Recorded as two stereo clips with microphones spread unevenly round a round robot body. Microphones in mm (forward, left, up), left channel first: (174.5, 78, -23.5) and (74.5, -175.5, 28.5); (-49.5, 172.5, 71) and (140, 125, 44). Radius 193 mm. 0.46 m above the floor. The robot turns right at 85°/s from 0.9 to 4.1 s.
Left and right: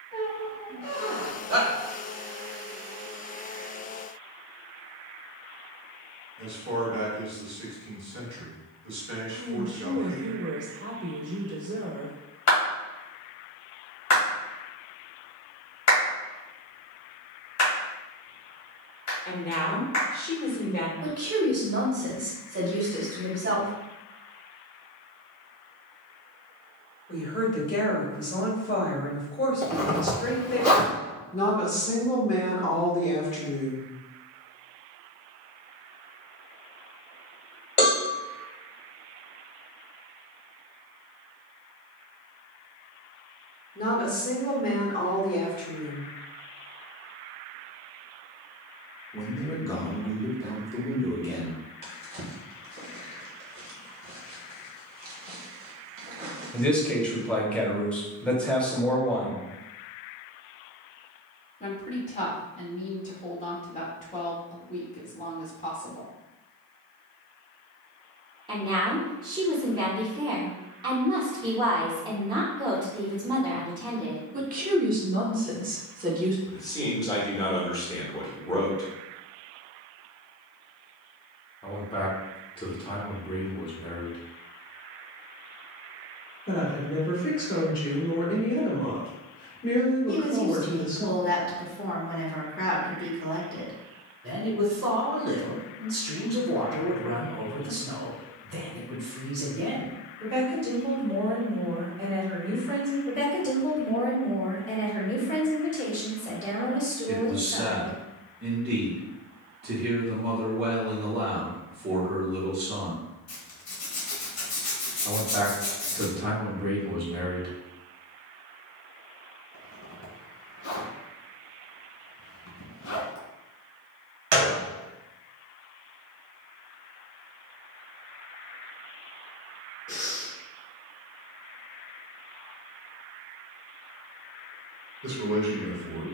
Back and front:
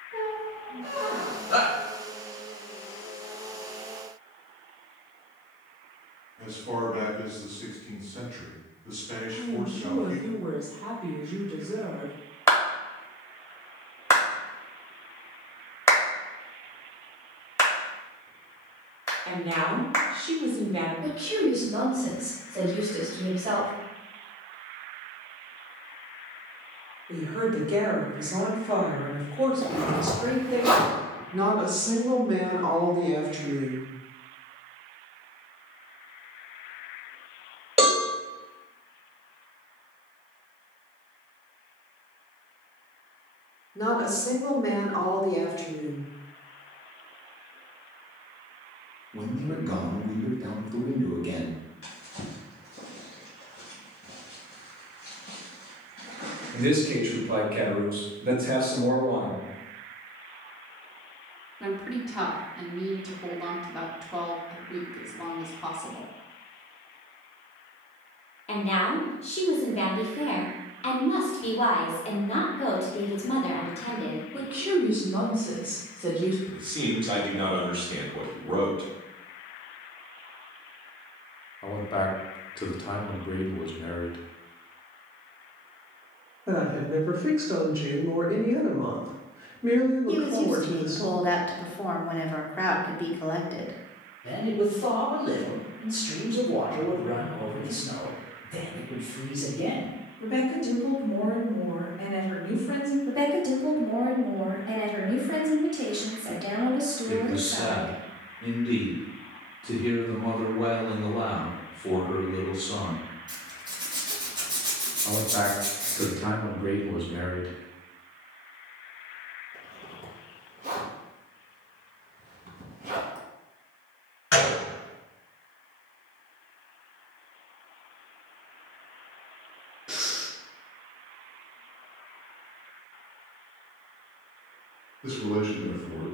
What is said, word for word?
As far back as the sixteenth century, the Spanish force sure you were as happy as you deserve. And now, she was in bed. What curious nonsense, said Eustace to himself. We heard the garret was on fire, and of course we went straight there. Not a single man all the afternoon. Not a single man all the afternoon. When they were gone, we looked out of the window again. In this case, replied Caderousse, let's have some more wine. I'm pretty tough and need to hold on to that twelve a week as long as possible. And now she was in Vanity Fair, and must be wise and not go to David's mother unattended. What curious nonsense, said Eustace. It seems I do not understand what he wrote. I went back to the time when Brady was married. But I had never fixed on June or any other month. Merely looked forward to this. He was told out to perform whenever a crowd could be collected. Then it would thaw a little, and streams of water would run over the snow. Then it would freeze again. Rebecca dimpled more and more, and at her new friends Rebecca dimpled more and more, and at her new friend's invitation sat down on a stool. It was sad, indeed, to hear the mother wailing aloud for her little son. I went back to the time when Brayton was married. This relation can afford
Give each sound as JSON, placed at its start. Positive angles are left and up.
{"t": 0.1, "sound": "a squeak", "azimuth_deg": -5, "distance_m": 1.7}
{"t": 1.5, "sound": "a shout", "azimuth_deg": -155, "distance_m": 1.7}
{"t": 6.4, "sound": "a man speaking", "azimuth_deg": -70, "distance_m": 1.7}
{"t": 9.3, "sound": "a woman speaking", "azimuth_deg": -95, "distance_m": 1.7}
{"t": 12.5, "sound": "a clap", "azimuth_deg": 85, "distance_m": 1.5}
{"t": 19.2, "sound": "a woman speaking", "azimuth_deg": 35, "distance_m": 1.4}
{"t": 21.0, "sound": "a woman speaking", "azimuth_deg": -80, "distance_m": 1.8}
{"t": 27.1, "sound": "a woman speaking", "azimuth_deg": 45, "distance_m": 1.7}
{"t": 29.6, "sound": "a zipper", "azimuth_deg": -85, "distance_m": 1.4}
{"t": 31.3, "sound": "a woman speaking", "azimuth_deg": 30, "distance_m": 1.0}
{"t": 37.8, "sound": "a cowbell", "azimuth_deg": 35, "distance_m": 1.6}
{"t": 43.8, "sound": "a woman speaking", "azimuth_deg": 90, "distance_m": 1.2}
{"t": 49.1, "sound": "a man speaking", "azimuth_deg": 20, "distance_m": 1.1}
{"t": 51.8, "sound": "a drawer", "azimuth_deg": -130, "distance_m": 1.0}
{"t": 56.5, "sound": "a man speaking", "azimuth_deg": -10, "distance_m": 1.1}
{"t": 61.6, "sound": "a woman speaking", "azimuth_deg": 60, "distance_m": 1.3}
{"t": 68.5, "sound": "a woman speaking", "azimuth_deg": 170, "distance_m": 0.8}
{"t": 74.3, "sound": "a woman speaking", "azimuth_deg": -70, "distance_m": 0.8}
{"t": 76.5, "sound": "a man speaking", "azimuth_deg": 15, "distance_m": 1.3}
{"t": 81.6, "sound": "a man speaking", "azimuth_deg": 100, "distance_m": 0.8}
{"t": 86.5, "sound": "a woman speaking", "azimuth_deg": 50, "distance_m": 1.7}
{"t": 90.1, "sound": "a woman speaking", "azimuth_deg": 80, "distance_m": 1.0}
{"t": 94.2, "sound": "a man speaking", "azimuth_deg": -150, "distance_m": 1.1}
{"t": 100.2, "sound": "a woman speaking", "azimuth_deg": -150, "distance_m": 1.3}
{"t": 103.1, "sound": "a woman speaking", "azimuth_deg": 35, "distance_m": 1.4}
{"t": 107.1, "sound": "a man speaking", "azimuth_deg": -130, "distance_m": 0.9}
{"t": 113.3, "sound": "a zipper", "azimuth_deg": 50, "distance_m": 1.2}
{"t": 115.0, "sound": "a man speaking", "azimuth_deg": -85, "distance_m": 1.1}
{"t": 119.5, "sound": "a zipper", "azimuth_deg": 35, "distance_m": 1.7}
{"t": 124.3, "sound": "a gunshot", "azimuth_deg": -145, "distance_m": 0.7}
{"t": 129.9, "sound": "breathing", "azimuth_deg": 60, "distance_m": 0.8}
{"t": 135.0, "sound": "a man speaking", "azimuth_deg": -60, "distance_m": 1.5}